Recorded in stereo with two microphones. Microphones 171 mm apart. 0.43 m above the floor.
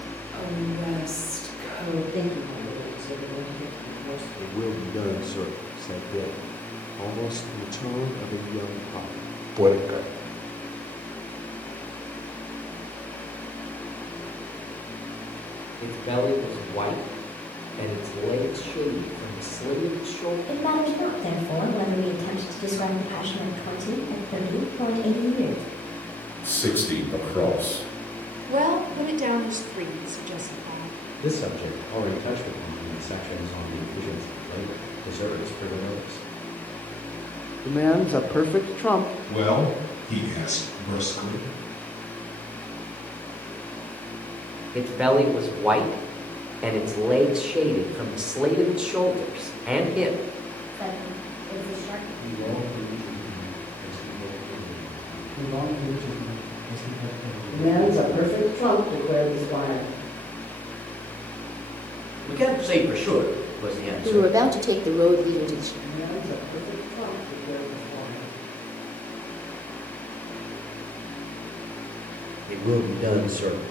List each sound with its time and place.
0.3 s a woman speaking: 5° left (ahead or behind), 3 m
2.1 s a woman speaking: 75° left (ahead or behind), 4 m
4.4 s a man speaking: 25° left (ahead or behind), 0.9 m
9.6 s a man speaking: 20° right (ahead or behind), 0.9 m
15.8 s a man speaking: 35° left (ahead or behind), 1.7 m
20.5 s a woman speaking: 45° left (ahead or behind), 3 m
26.4 s a man speaking: 10° left (ahead or behind), 2.5 m
28.5 s a woman speaking: 50° right (ahead or behind), 1.2 m
31.2 s a man speaking: 35° left (ahead or behind), 1.4 m
37.6 s a man speaking: 10° left (ahead or behind), 0.7 m
39.3 s a man speaking: 45° left (ahead or behind), 2.5 m
44.7 s a man speaking: 5° right (ahead or behind), 1.6 m
50.7 s a woman speaking: 15° right (ahead or behind), 3 m
52.2 s a man speaking: 70° left (ahead or behind), 4.5 m
55.4 s a man speaking: 25° right (ahead or behind), 4 m
57.5 s a man speaking: 35° left (ahead or behind), 2 m
62.3 s a man speaking: 5° right (ahead or behind), 3 m
64.0 s a woman speaking: 20° right (ahead or behind), 0.8 m
65.8 s a man speaking: 65° left (ahead or behind), 3.5 m
72.5 s a man speaking: 55° right (ahead or behind), 1.3 m